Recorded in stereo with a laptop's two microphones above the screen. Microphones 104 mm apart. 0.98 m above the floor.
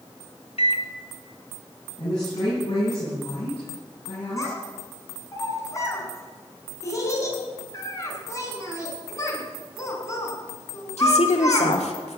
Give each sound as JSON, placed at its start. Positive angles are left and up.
{"t": 0.6, "sound": "a microwave", "side_deg": 65, "distance_m": 0.9}
{"t": 2.0, "sound": "a woman speaking", "side_deg": 40, "distance_m": 8.0}
{"t": 4.4, "sound": "a child speaking", "side_deg": 30, "distance_m": 6.0}
{"t": 11.0, "sound": "a woman speaking", "side_deg": 75, "distance_m": 2.5}